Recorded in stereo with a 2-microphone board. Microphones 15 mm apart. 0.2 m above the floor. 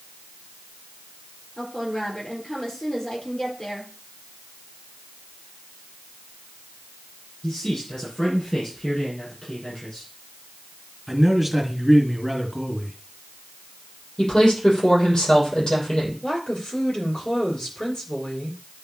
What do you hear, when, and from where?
1.6 s a woman speaking: 65° left (ahead or behind), 4 m
7.4 s a man speaking: 55° left (ahead or behind), 6 m
11.1 s a man speaking: centre (ahead or behind), 2 m
14.2 s a woman speaking: 65° left (ahead or behind), 5.5 m
16.2 s a woman speaking: 65° left (ahead or behind), 4 m